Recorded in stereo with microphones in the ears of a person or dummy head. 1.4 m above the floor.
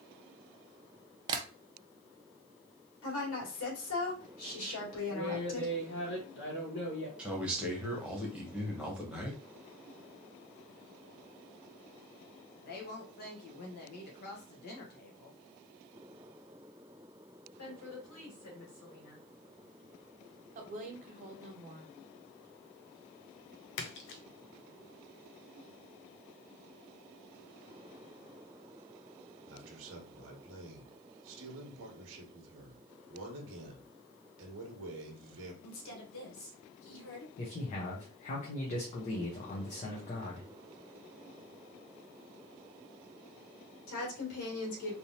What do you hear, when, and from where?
1.3 s tapping: 25° right (ahead or behind), 0.6 m
3.0 s a woman speaking: 80° left, 1.8 m
5.1 s a woman speaking: 80° left, 1.3 m
7.2 s a man speaking: 5° right (ahead or behind), 1.2 m
12.7 s a woman speaking: 50° left (ahead or behind), 1.0 m
17.6 s a woman speaking: 80° left, 2.0 m
20.6 s a woman speaking: 40° right (ahead or behind), 0.8 m
23.8 s a splash: 55° left (ahead or behind), 0.6 m
29.5 s a man speaking: 70° right (ahead or behind), 1.3 m
35.6 s a woman speaking: 75° left (ahead or behind), 1.4 m
37.4 s a man speaking: 35° left (ahead or behind), 0.8 m
43.9 s a woman speaking: 85° left, 1.9 m